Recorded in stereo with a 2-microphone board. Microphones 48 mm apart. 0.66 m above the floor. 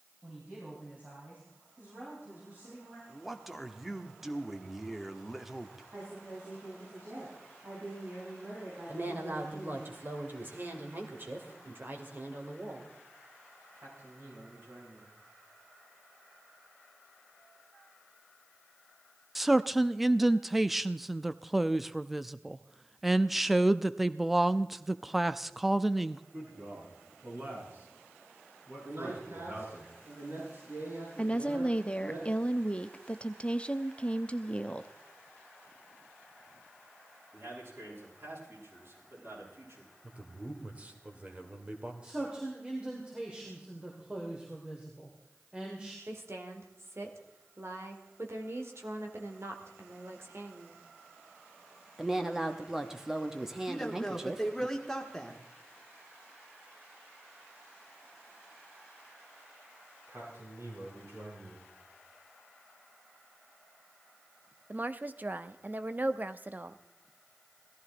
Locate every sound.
0.2 s a woman speaking: 30° right (ahead or behind), 5 m; by 3.0 s 50° right (ahead or behind), 5 m
3.1 s a man speaking: 5° right (ahead or behind), 1.3 m
5.9 s a woman speaking: 50° right (ahead or behind), 8 m
8.9 s a woman speaking: 45° right (ahead or behind), 2.5 m
13.8 s a man speaking: 60° right (ahead or behind), 7 m
19.4 s a man speaking: 5° right (ahead or behind), 0.5 m
26.3 s a man speaking: 45° right (ahead or behind), 6.5 m
28.9 s a man speaking: 70° right (ahead or behind), 7.5 m
31.2 s a woman speaking: 20° left (ahead or behind), 0.7 m
37.3 s a man speaking: 70° right (ahead or behind), 7.5 m
40.0 s a man speaking: 30° right (ahead or behind), 2 m
42.0 s a man speaking: 20° right (ahead or behind), 2.5 m
46.1 s a woman speaking: 65° right (ahead or behind), 2 m
52.0 s a woman speaking: 10° right (ahead or behind), 1.0 m
53.7 s a man speaking: 5° left (ahead or behind), 1.8 m
60.1 s a man speaking: 85° right, 8.5 m
64.7 s a woman speaking: 40° right (ahead or behind), 0.7 m